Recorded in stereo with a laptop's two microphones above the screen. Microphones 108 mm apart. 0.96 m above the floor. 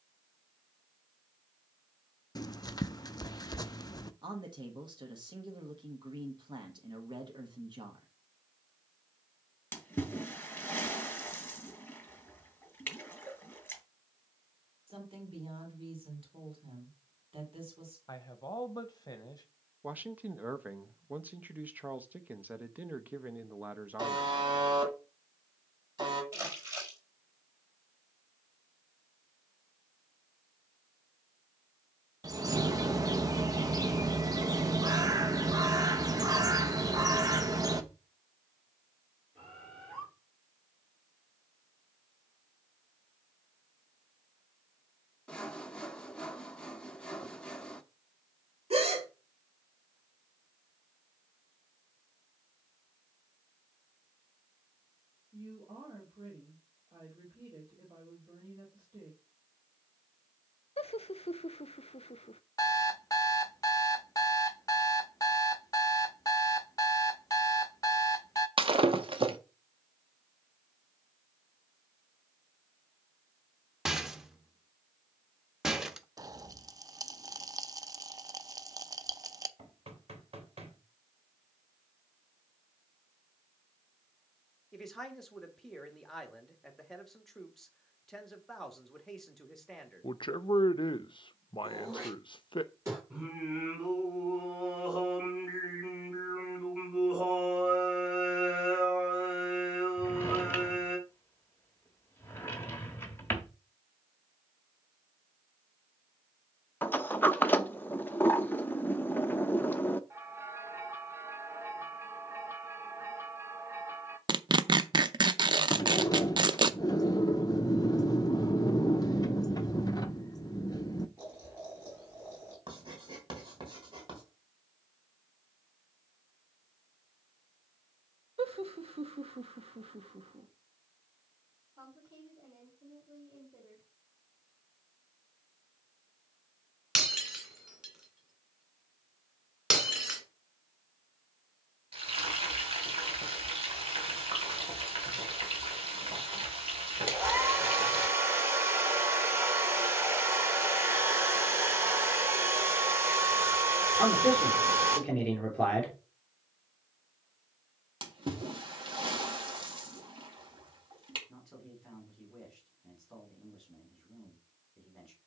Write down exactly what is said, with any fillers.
On the table stood a singular-looking green plant in a red earthen jar. Something beyond reason told him that this was... I have all but finished. Washington Irving once introduced Charles Dickens at a dinner given in the latter's honor. You are pretty. I'd repeat it if I was burning at the stake. If His Highness would appear in the island at the head of some troops, tens of thousands would hasten to his standard. Whichever it is, my answer is fit. Complicated and infinitely embittered. Competition, the Canadian replied. Not till he had found what he wished and installed the Englishman in his room did he venture.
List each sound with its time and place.
2.4 s writing: 40° left (ahead or behind), 0.5 m
4.2 s a man speaking: 45° right (ahead or behind), 1.7 m
9.7 s a splash: 20° left (ahead or behind), 2.5 m
14.9 s a woman speaking: 60° right (ahead or behind), 3 m
18.1 s a man speaking: 40° left (ahead or behind), 1.0 m
19.8 s a man speaking: 15° right (ahead or behind), 0.7 m
24.0 s a buzzer: 45° right (ahead or behind), 1.6 m
26.3 s crumpling: 30° right (ahead or behind), 5 m
32.2 s a bird: 35° right (ahead or behind), 0.9 m
39.4 s a bird: 5° left (ahead or behind), 4 m
45.3 s sawing: 10° left (ahead or behind), 1.0 m
48.7 s a gasp: 70° right (ahead or behind), 1.5 m
55.3 s a woman speaking: 35° right (ahead or behind), 3 m
60.8 s laughter: 70° left (ahead or behind), 0.5 m
62.6 s an alarm clock: 35° left (ahead or behind), 0.7 m
68.6 s breaking glass: 55° right (ahead or behind), 0.8 m
73.8 s a rattle: 5° right (ahead or behind), 1.0 m
76.2 s a pop: 35° right (ahead or behind), 0.6 m
79.6 s knocking: 70° right (ahead or behind), 2.5 m
84.7 s a man speaking: 5° left (ahead or behind), 1.8 m
90.0 s a man speaking: 50° left (ahead or behind), 0.7 m
91.6 s throat clearing: 30° right (ahead or behind), 3.5 m
93.1 s singing: 10° right (ahead or behind), 3 m
100.0 s a drawer: 20° left (ahead or behind), 1.1 m
106.8 s a sliding door: 20° left (ahead or behind), 0.7 m
110.1 s a bell: 25° right (ahead or behind), 0.6 m
114.3 s tearing paper: 45° right (ahead or behind), 0.5 m
115.7 s a sliding door: 35° left (ahead or behind), 0.6 m
121.2 s boiling: 20° right (ahead or behind), 4.5 m
122.7 s writing: 50° right (ahead or behind), 3 m
128.4 s laughter: 70° right (ahead or behind), 1.0 m
131.8 s a woman speaking: 35° right (ahead or behind), 4 m
136.9 s breaking glass: 5° right (ahead or behind), 2.5 m
141.9 s frying: 65° right (ahead or behind), 2.5 m
147.1 s a hair dryer: 20° right (ahead or behind), 1.3 m
154.0 s a man speaking: 10° left (ahead or behind), 3 m
158.0 s a splash: 50° right (ahead or behind), 1.9 m
161.3 s a man speaking: centre (ahead or behind), 4 m